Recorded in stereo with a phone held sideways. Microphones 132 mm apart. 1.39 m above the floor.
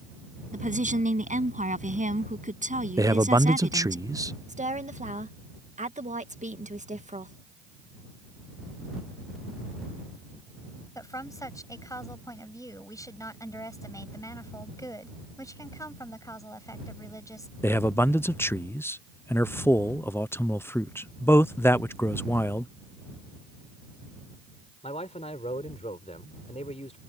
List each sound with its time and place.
0.5 s a woman speaking: 75° right (ahead or behind)
3.0 s a man speaking: 25° right (ahead or behind)
4.5 s a woman speaking: 70° right (ahead or behind)
10.9 s a woman speaking: 25° left (ahead or behind)
17.6 s a man speaking: 20° left (ahead or behind)
24.8 s a man speaking: 60° left (ahead or behind)